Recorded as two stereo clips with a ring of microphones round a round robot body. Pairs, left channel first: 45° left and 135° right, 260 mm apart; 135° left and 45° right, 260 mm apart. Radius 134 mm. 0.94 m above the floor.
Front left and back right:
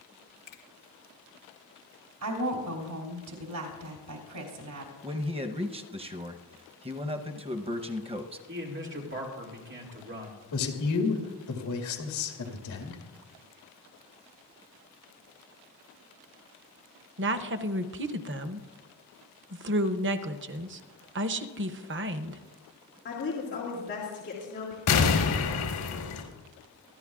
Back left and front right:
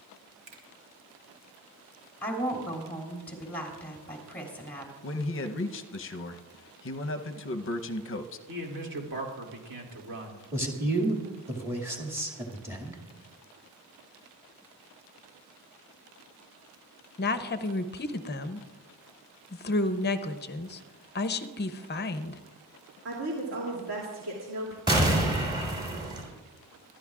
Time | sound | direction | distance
0.5 | a finger snap | 5° right | 3 m
2.2 | a woman speaking | 140° right | 3.5 m
5.0 | a man speaking | 160° left | 0.8 m
8.5 | a man speaking | 90° right | 2.5 m
10.5 | a man speaking | 35° left | 2.0 m
17.2 | a woman speaking | 175° right | 0.8 m
23.1 | a woman speaking | 5° right | 3 m
24.9 | an explosion | 30° left | 4 m